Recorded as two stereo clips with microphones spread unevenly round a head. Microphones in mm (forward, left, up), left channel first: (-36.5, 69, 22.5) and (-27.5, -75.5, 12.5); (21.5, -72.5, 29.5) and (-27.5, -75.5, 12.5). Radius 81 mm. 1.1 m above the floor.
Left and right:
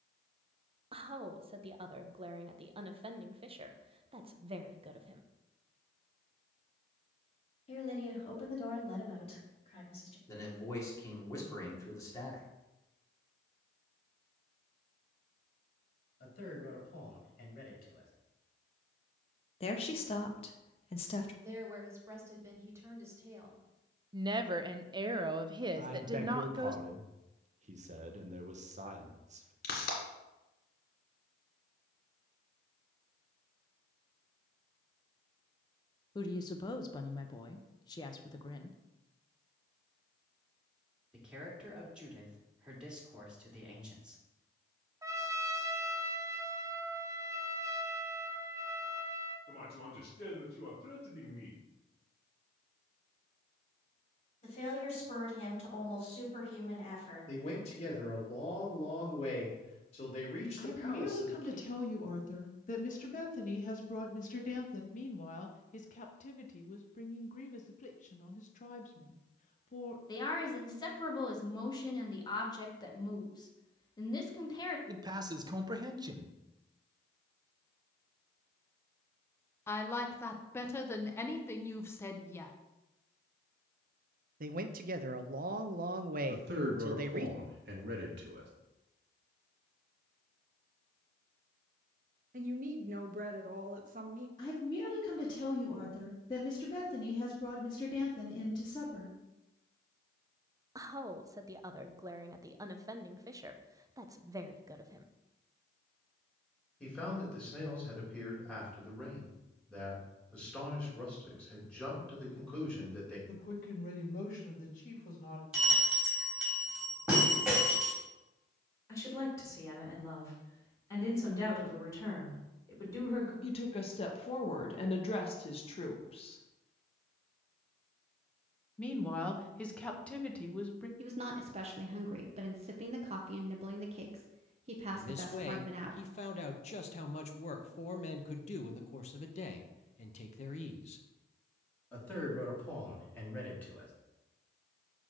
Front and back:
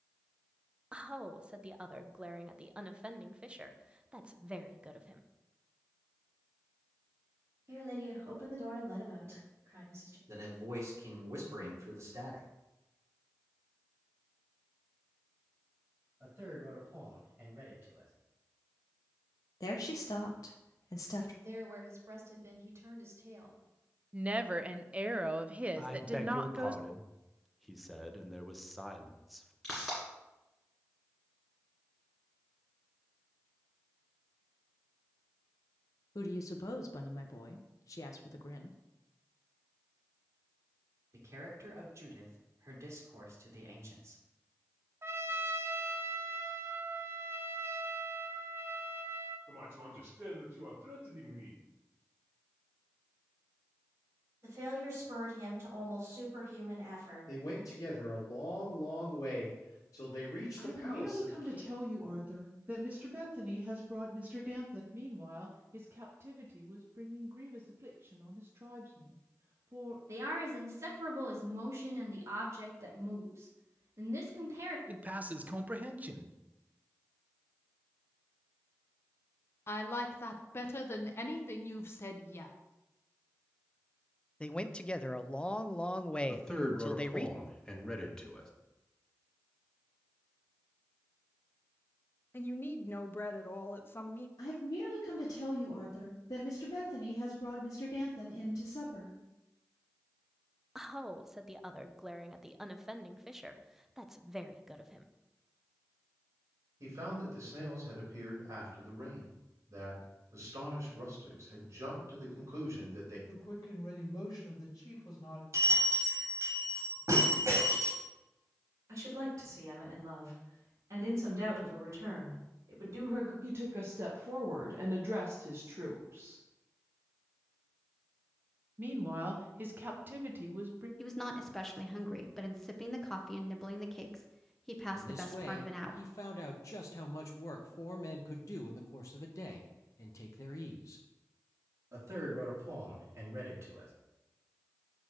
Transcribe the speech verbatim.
"Oh," said the other, glaring at the unoffending Fisher, "that's very good of him." "Here, Lydia, open the door and let him out," cried Missus Then a Johnson. voice came whispering through the static. A third wrote a poem and read it to us. There she stopped and stuffed There where his breast had been he turned his tail. Never an arrow of his "I that did beg your not go pardon," he said, and there was silence. "Who do you suppose, Bunny, my boy?" she asked with a grin. The character of Judith, her discourse to the ancients. Come on, son, just tell that you are threatening me. The failure spurred him to almost superhuman effort. They went together a long, long way till they reached the I've palace merely of come to King. tell you, Arthur, that Mister Bethany has brought Mister Dantleth. Meanwhile, his captivity was bringing grievous affliction on his tribesmen. For they are as inseparable as motion and the object that moves. In this comparison, it passes comprehension. I like that better than anything you've said yet. They went together a long, long way. A third wrote a poem and read it to us. And you need no bread at all at some meat. I've merely come to tell you, Arthur, that Mister Bethany has brought Mister Dantleth in to supper. "Oh," said the other, glaring at the unoffending Fisher, "that's very good of him." He found that the snails had appeared after the rain, that astonished rustics had jumped to the conclusion that they the quick and ready motion of the chief was not in I should like to see Emma in love, and in some doubt of a return. It would do her good. He took a step forward and addressed his troops. Meanwhile, his captivity was bring- He was not especially hungry, but in sipping the coffee and nibbling the cakes, he passed the best way, part of an hour. He found out just how much work four men could do in the course of a day and take their ease. A third wrote a poem and read it to us.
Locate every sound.
0.9 s a woman speaking: 125° right, 0.8 m
7.7 s a woman speaking: 145° left, 3 m
10.3 s a man speaking: 160° left, 2.5 m
16.2 s a man speaking: 120° left, 2.5 m
19.6 s a woman speaking: 35° left, 0.8 m
21.4 s a woman speaking: 160° right, 2 m
24.1 s a woman speaking: 140° right, 0.6 m
25.8 s a man speaking: 100° right, 1.0 m
29.6 s a pop: 80° left, 1.8 m
36.1 s a woman speaking: 30° left, 0.7 m
41.1 s a man speaking: 170° right, 2.5 m
45.0 s a trumpet: 155° right, 0.7 m
49.5 s a man speaking: 145° left, 3 m
54.4 s a woman speaking: 140° left, 4.5 m
57.3 s a man speaking: 40° left, 2.0 m
60.6 s a woman speaking: 125° left, 1.7 m
64.9 s a woman speaking: 130° left, 0.9 m
70.1 s a woman speaking: 155° left, 1.7 m
74.9 s a man speaking: 140° right, 0.9 m
79.7 s a woman speaking: 30° left, 0.7 m
84.4 s a man speaking: 75° right, 0.7 m
86.3 s a man speaking: 75° right, 1.3 m
92.3 s a woman speaking: 40° right, 0.8 m
94.4 s a woman speaking: 25° left, 1.4 m
100.8 s a woman speaking: 130° right, 0.7 m
106.8 s a man speaking: 175° left, 4 m
113.3 s a woman speaking: 50° left, 1.9 m
115.5 s a bell: 170° right, 3 m
118.9 s a woman speaking: 165° left, 4 m
123.4 s a woman speaking: 145° left, 1.0 m
128.8 s a woman speaking: 175° left, 1.2 m
131.0 s a woman speaking: 95° right, 0.9 m
134.9 s a man speaking: 50° left, 0.9 m
141.9 s a man speaking: 170° left, 3 m